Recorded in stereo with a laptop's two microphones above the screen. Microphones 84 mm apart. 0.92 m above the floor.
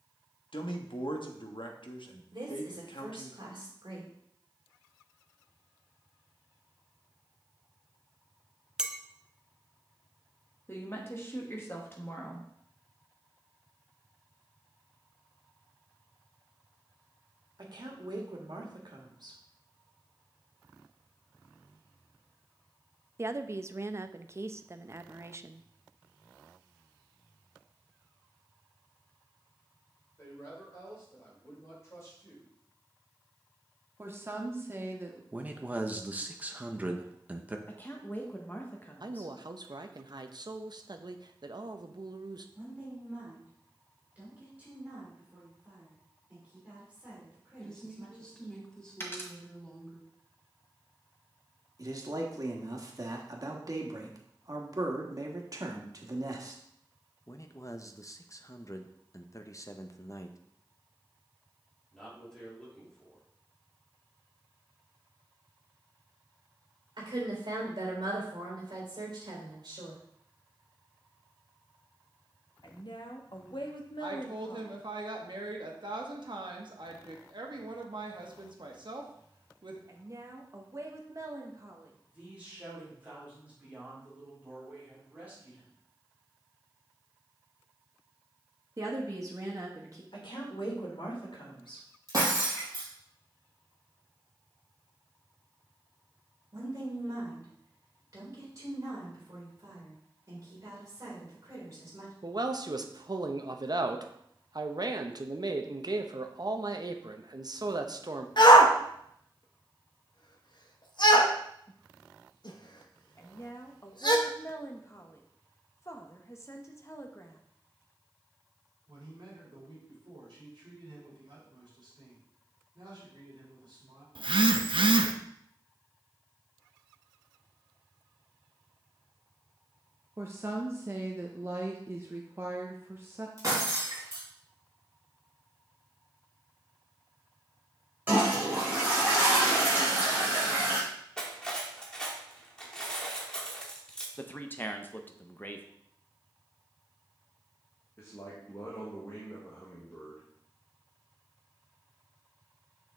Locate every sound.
0.5 s a man speaking: 75° left (ahead or behind), 1.1 m
2.3 s a woman speaking: 60° right (ahead or behind), 2 m
8.8 s a clink: 10° right (ahead or behind), 0.6 m
10.7 s a woman speaking: 30° left (ahead or behind), 1.1 m
17.6 s a woman speaking: 60° right (ahead or behind), 1.6 m
23.2 s a woman speaking: 30° right (ahead or behind), 0.5 m
30.2 s a man speaking: 35° left (ahead or behind), 4 m
34.0 s a woman speaking: 30° right (ahead or behind), 1.4 m
35.3 s a man speaking: 20° right (ahead or behind), 0.7 m
37.7 s a woman speaking: 25° left (ahead or behind), 1.0 m
39.0 s a woman speaking: 55° right (ahead or behind), 0.6 m
42.5 s a woman speaking: 20° right (ahead or behind), 2.5 m
47.6 s a woman speaking: 10° left (ahead or behind), 2.5 m
49.0 s a dropped coin: 25° left (ahead or behind), 1.8 m
51.8 s a man speaking: 45° right (ahead or behind), 1.5 m
57.3 s a man speaking: 40° left (ahead or behind), 0.6 m
61.9 s a man speaking: 5° left (ahead or behind), 2.5 m
67.0 s a woman speaking: 60° right (ahead or behind), 3.5 m
72.6 s a woman speaking: 70° left (ahead or behind), 1.3 m
74.0 s a woman speaking: 65° right (ahead or behind), 1.3 m
79.9 s a woman speaking: 40° right (ahead or behind), 1.0 m
82.1 s a man speaking: 20° right (ahead or behind), 3.5 m
88.8 s a woman speaking: 40° right (ahead or behind), 1.4 m
90.1 s a woman speaking: 80° left, 2.5 m
92.1 s breaking glass: 45° right (ahead or behind), 3.5 m
96.5 s a woman speaking: 40° right (ahead or behind), 3.5 m
102.2 s a man speaking: 50° right (ahead or behind), 0.7 m
108.4 s a shout: 60° left (ahead or behind), 1.1 m
113.2 s a woman speaking: 35° left (ahead or behind), 0.8 m
118.9 s a man speaking: 55° right (ahead or behind), 3 m
124.2 s a phone buzzing: 85° right, 0.5 m
130.2 s a woman speaking: 30° right (ahead or behind), 0.7 m
133.4 s breaking glass: 45° right (ahead or behind), 3.5 m
138.1 s a toilet flushing: 25° right (ahead or behind), 2.5 m
141.2 s cutlery clinking: 10° left (ahead or behind), 1.0 m
144.2 s a man speaking: 25° left (ahead or behind), 0.6 m
148.0 s a man speaking: 30° left (ahead or behind), 1.2 m